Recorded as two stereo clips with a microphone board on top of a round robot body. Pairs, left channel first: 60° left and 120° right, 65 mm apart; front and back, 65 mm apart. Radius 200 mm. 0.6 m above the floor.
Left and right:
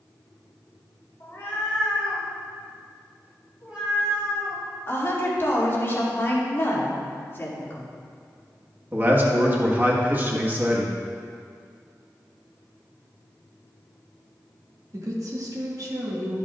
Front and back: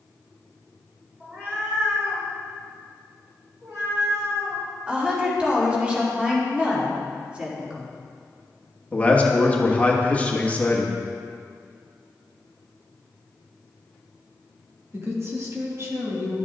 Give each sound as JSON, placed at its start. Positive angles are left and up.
{"t": 1.2, "sound": "a cat meowing", "azimuth_deg": 115, "distance_m": 3.0}
{"t": 4.9, "sound": "a woman speaking", "azimuth_deg": 110, "distance_m": 2.0}
{"t": 8.9, "sound": "a man speaking", "azimuth_deg": -65, "distance_m": 1.5}
{"t": 14.9, "sound": "a woman speaking", "azimuth_deg": -140, "distance_m": 2.0}